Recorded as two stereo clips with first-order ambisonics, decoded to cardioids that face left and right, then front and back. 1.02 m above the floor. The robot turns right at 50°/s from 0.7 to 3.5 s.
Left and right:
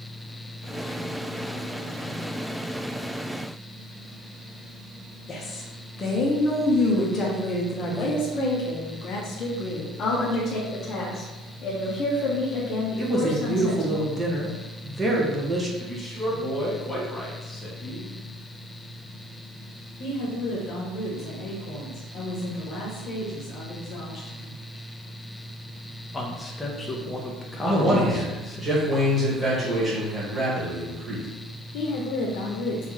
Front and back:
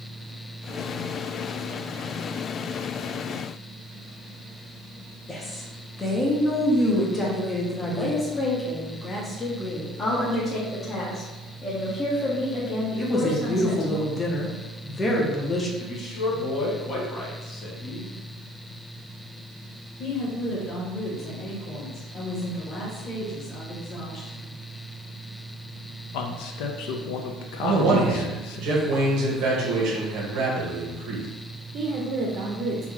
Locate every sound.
5.3 s a woman speaking: 55° left, 0.6 m
7.8 s a woman speaking: 70° left, 1.3 m
10.0 s a woman speaking: 60° left, 0.7 m
13.0 s a woman speaking: 40° right, 0.6 m
15.8 s a man speaking: 15° left, 0.9 m
20.0 s a woman speaking: 55° left, 1.3 m
26.1 s a man speaking: 10° left, 0.5 m
27.6 s a man speaking: 170° right, 1.2 m
31.7 s a woman speaking: 120° left, 0.6 m